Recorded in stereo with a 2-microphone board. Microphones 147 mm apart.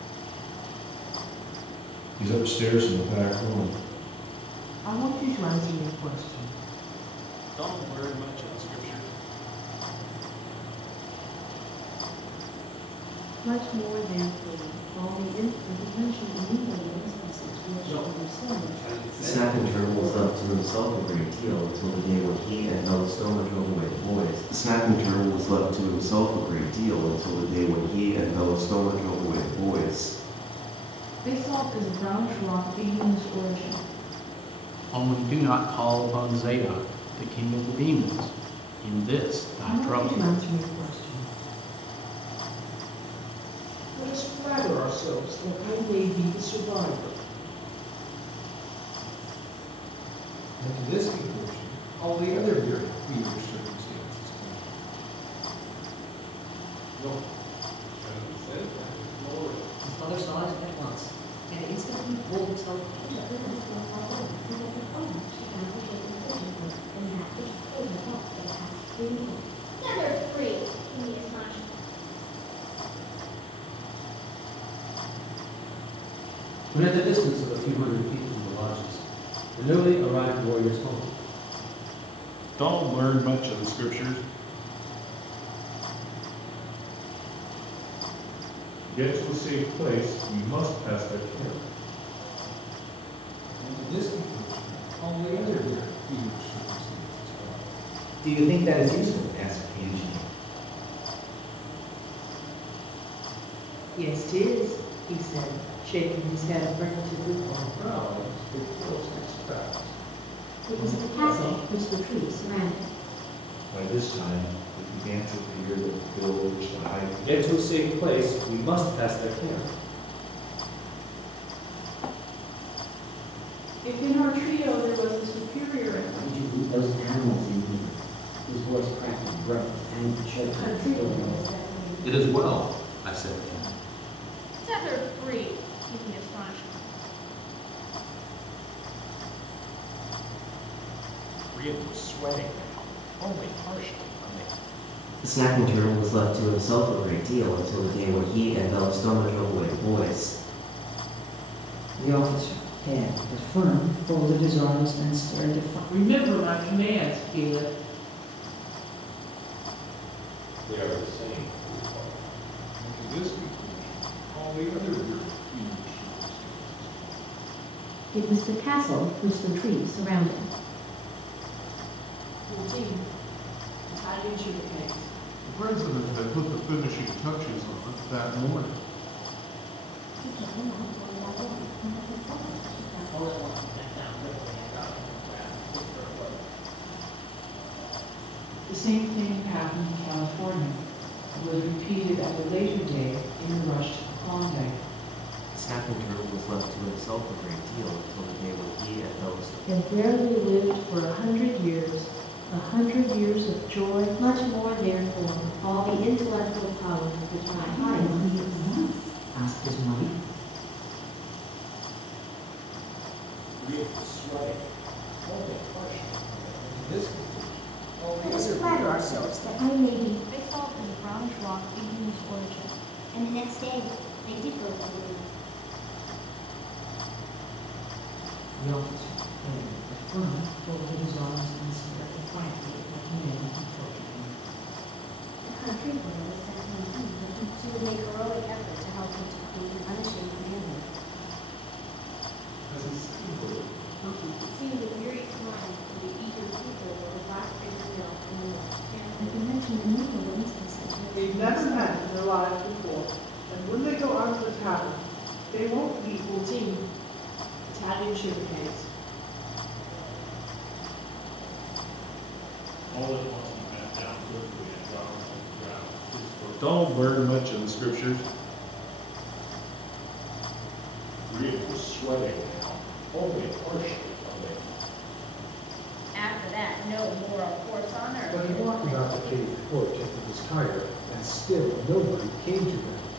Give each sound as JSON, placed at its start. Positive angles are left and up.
{"t": 2.2, "sound": "a man speaking", "side_deg": 0, "distance_m": 3.5}
{"t": 4.8, "sound": "a woman speaking", "side_deg": 20, "distance_m": 1.0}
{"t": 7.6, "sound": "a man speaking", "side_deg": 5, "distance_m": 1.0}
{"t": 13.4, "sound": "a woman speaking", "side_deg": -5, "distance_m": 2.5}
{"t": 15.7, "sound": "a woman speaking", "side_deg": -5, "distance_m": 2.0}
{"t": 17.9, "sound": "a man speaking", "side_deg": 60, "distance_m": 3.0}
{"t": 19.2, "sound": "a man speaking", "side_deg": 30, "distance_m": 3.0}
{"t": 24.5, "sound": "a man speaking", "side_deg": -20, "distance_m": 1.5}
{"t": 31.2, "sound": "a woman speaking", "side_deg": -5, "distance_m": 3.5}
{"t": 34.9, "sound": "a man speaking", "side_deg": 5, "distance_m": 1.2}
{"t": 39.6, "sound": "a woman speaking", "side_deg": -15, "distance_m": 2.0}
{"t": 44.0, "sound": "a woman speaking", "side_deg": -30, "distance_m": 2.5}
{"t": 50.6, "sound": "a man speaking", "side_deg": 15, "distance_m": 2.0}
{"t": 57.0, "sound": "a man speaking", "side_deg": 40, "distance_m": 3.5}
{"t": 59.8, "sound": "a man speaking", "side_deg": 45, "distance_m": 2.0}
{"t": 62.9, "sound": "a woman speaking", "side_deg": 70, "distance_m": 3.5}
{"t": 69.8, "sound": "a woman speaking", "side_deg": 35, "distance_m": 4.0}
{"t": 76.7, "sound": "a man speaking", "side_deg": 60, "distance_m": 2.5}
{"t": 82.6, "sound": "a man speaking", "side_deg": 15, "distance_m": 1.0}
{"t": 88.9, "sound": "a man speaking", "side_deg": -15, "distance_m": 2.0}
{"t": 93.6, "sound": "a man speaking", "side_deg": -45, "distance_m": 1.9}
{"t": 98.2, "sound": "a man speaking", "side_deg": 15, "distance_m": 3.0}
{"t": 104.0, "sound": "a woman speaking", "side_deg": 5, "distance_m": 2.5}
{"t": 107.4, "sound": "a man speaking", "side_deg": -10, "distance_m": 3.0}
{"t": 110.7, "sound": "a woman speaking", "side_deg": 25, "distance_m": 2.0}
{"t": 113.7, "sound": "a man speaking", "side_deg": 20, "distance_m": 3.0}
{"t": 117.2, "sound": "a man speaking", "side_deg": 35, "distance_m": 3.0}
{"t": 123.8, "sound": "a woman speaking", "side_deg": 40, "distance_m": 3.0}
{"t": 126.1, "sound": "a man speaking", "side_deg": 55, "distance_m": 4.5}
{"t": 130.4, "sound": "a woman speaking", "side_deg": 25, "distance_m": 1.4}
{"t": 132.0, "sound": "a man speaking", "side_deg": 0, "distance_m": 2.5}
{"t": 134.6, "sound": "a woman speaking", "side_deg": -5, "distance_m": 1.0}
{"t": 141.5, "sound": "a man speaking", "side_deg": 5, "distance_m": 1.1}
{"t": 145.2, "sound": "a man speaking", "side_deg": 45, "distance_m": 1.6}
{"t": 152.0, "sound": "a man speaking", "side_deg": 35, "distance_m": 3.5}
{"t": 155.9, "sound": "a woman speaking", "side_deg": 40, "distance_m": 2.0}
{"t": 160.7, "sound": "a man speaking", "side_deg": 45, "distance_m": 4.5}
{"t": 162.8, "sound": "a man speaking", "side_deg": -5, "distance_m": 1.8}
{"t": 168.1, "sound": "a woman speaking", "side_deg": -15, "distance_m": 2.5}
{"t": 172.5, "sound": "a woman speaking", "side_deg": 30, "distance_m": 1.8}
{"t": 175.5, "sound": "a man speaking", "side_deg": 25, "distance_m": 1.3}
{"t": 180.2, "sound": "a woman speaking", "side_deg": 70, "distance_m": 3.0}
{"t": 183.1, "sound": "a man speaking", "side_deg": 35, "distance_m": 2.5}
{"t": 188.7, "sound": "a woman speaking", "side_deg": 40, "distance_m": 4.0}
{"t": 195.5, "sound": "a man speaking", "side_deg": 5, "distance_m": 1.1}
{"t": 199.7, "sound": "a woman speaking", "side_deg": 15, "distance_m": 1.2}
{"t": 204.2, "sound": "a woman speaking", "side_deg": 45, "distance_m": 2.0}
{"t": 207.5, "sound": "a woman speaking", "side_deg": 25, "distance_m": 2.5}
{"t": 213.6, "sound": "a man speaking", "side_deg": 25, "distance_m": 4.0}
{"t": 216.6, "sound": "a man speaking", "side_deg": -15, "distance_m": 2.5}
{"t": 218.2, "sound": "a woman speaking", "side_deg": 20, "distance_m": 1.3}
{"t": 220.3, "sound": "a woman speaking", "side_deg": -10, "distance_m": 1.1}
{"t": 223.1, "sound": "a woman speaking", "side_deg": 45, "distance_m": 1.5}
{"t": 228.6, "sound": "a man speaking", "side_deg": 40, "distance_m": 3.0}
{"t": 235.4, "sound": "a woman speaking", "side_deg": 0, "distance_m": 1.3}
{"t": 237.6, "sound": "a woman speaking", "side_deg": 20, "distance_m": 1.1}
{"t": 242.7, "sound": "a man speaking", "side_deg": 35, "distance_m": 2.0}
{"t": 244.4, "sound": "a woman speaking", "side_deg": 60, "distance_m": 3.0}
{"t": 249.2, "sound": "a woman speaking", "side_deg": -20, "distance_m": 1.3}
{"t": 251.1, "sound": "a woman speaking", "side_deg": 65, "distance_m": 3.5}
{"t": 256.3, "sound": "a woman speaking", "side_deg": 55, "distance_m": 2.0}
{"t": 262.9, "sound": "a man speaking", "side_deg": 25, "distance_m": 4.0}
{"t": 266.6, "sound": "a man speaking", "side_deg": 25, "distance_m": 1.6}
{"t": 271.3, "sound": "a man speaking", "side_deg": 55, "distance_m": 4.0}
{"t": 276.1, "sound": "a woman speaking", "side_deg": 10, "distance_m": 1.2}
{"t": 278.3, "sound": "a man speaking", "side_deg": 45, "distance_m": 4.0}